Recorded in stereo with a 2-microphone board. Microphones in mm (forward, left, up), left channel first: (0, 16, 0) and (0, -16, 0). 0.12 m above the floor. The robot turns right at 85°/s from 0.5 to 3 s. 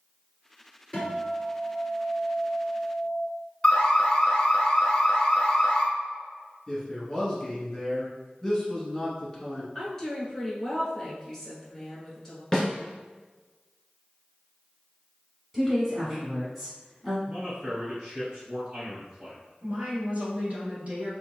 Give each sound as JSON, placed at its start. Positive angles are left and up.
{"t": 0.9, "sound": "a guitar", "side_deg": 20, "distance_m": 1.7}
{"t": 3.6, "sound": "an alarm", "side_deg": 25, "distance_m": 0.8}
{"t": 6.7, "sound": "a man speaking", "side_deg": 10, "distance_m": 1.1}
{"t": 9.8, "sound": "a woman speaking", "side_deg": 5, "distance_m": 1.4}
{"t": 12.5, "sound": "a snare drum", "side_deg": 10, "distance_m": 1.7}
{"t": 15.5, "sound": "a woman speaking", "side_deg": -5, "distance_m": 1.3}
{"t": 17.3, "sound": "a man speaking", "side_deg": -25, "distance_m": 1.6}
{"t": 19.6, "sound": "a woman speaking", "side_deg": -45, "distance_m": 1.8}